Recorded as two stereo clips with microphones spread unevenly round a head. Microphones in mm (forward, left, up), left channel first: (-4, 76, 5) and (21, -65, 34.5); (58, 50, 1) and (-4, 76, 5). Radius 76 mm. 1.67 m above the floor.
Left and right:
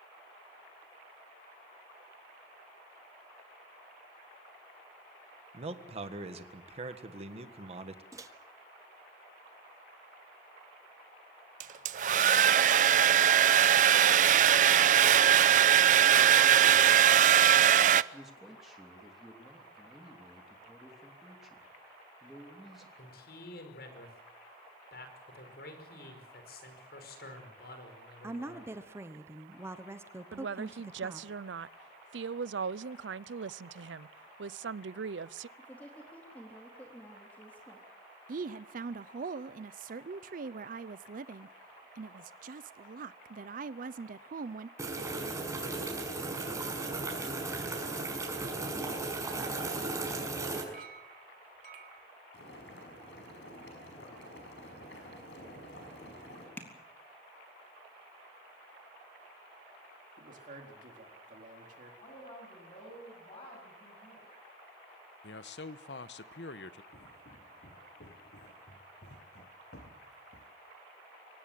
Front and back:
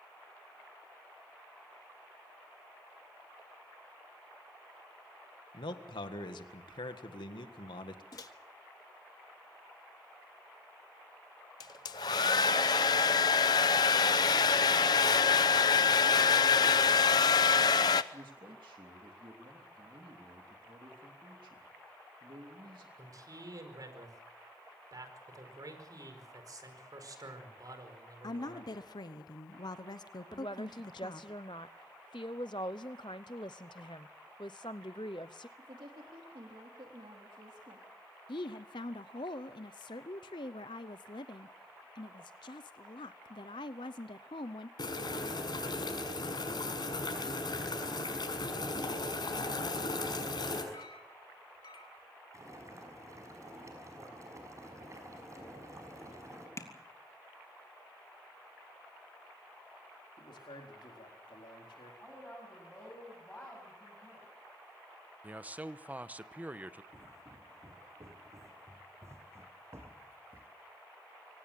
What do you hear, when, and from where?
5.5 s a man speaking: 30° right, 1.7 m
8.1 s a microwave: 25° right, 1.2 m
11.6 s a hair dryer: 60° right, 0.6 m
18.1 s a man speaking: 165° right, 3 m
23.0 s a man speaking: 130° left, 5 m
28.2 s a woman speaking: 5° right, 1.0 m
30.3 s a woman speaking: 75° right, 0.5 m
35.6 s a woman speaking: 175° right, 3 m
38.3 s a woman speaking: 50° right, 0.5 m
44.8 s boiling: 10° right, 6 m
50.7 s a clink: 55° right, 3 m
52.3 s boiling: 120° left, 5.5 m
56.6 s tapping: 20° left, 3 m
60.2 s a man speaking: 45° right, 4 m
62.0 s a woman speaking: 50° left, 9 m
65.2 s a man speaking: 95° left, 0.9 m
66.9 s footsteps: 125° left, 4.5 m; by 70.5 s 115° left, 2.5 m